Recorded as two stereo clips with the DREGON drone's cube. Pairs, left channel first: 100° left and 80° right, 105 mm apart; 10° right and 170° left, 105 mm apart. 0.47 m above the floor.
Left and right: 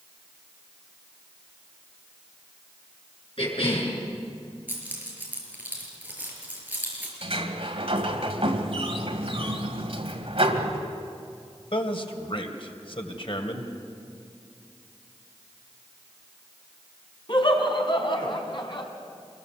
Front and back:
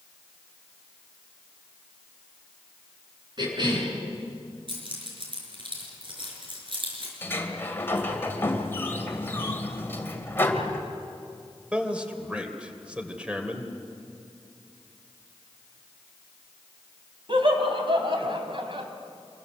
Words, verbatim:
First rate, said the chairman.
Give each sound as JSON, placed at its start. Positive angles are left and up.
{"t": 3.4, "sound": "a cough", "azimuth_deg": 125, "distance_m": 7.0}
{"t": 4.7, "sound": "keys jangling", "azimuth_deg": -155, "distance_m": 6.0}
{"t": 7.2, "sound": "a sliding door", "azimuth_deg": -80, "distance_m": 2.0}
{"t": 11.7, "sound": "a man speaking", "azimuth_deg": 90, "distance_m": 2.5}
{"t": 17.3, "sound": "laughter", "azimuth_deg": 135, "distance_m": 3.5}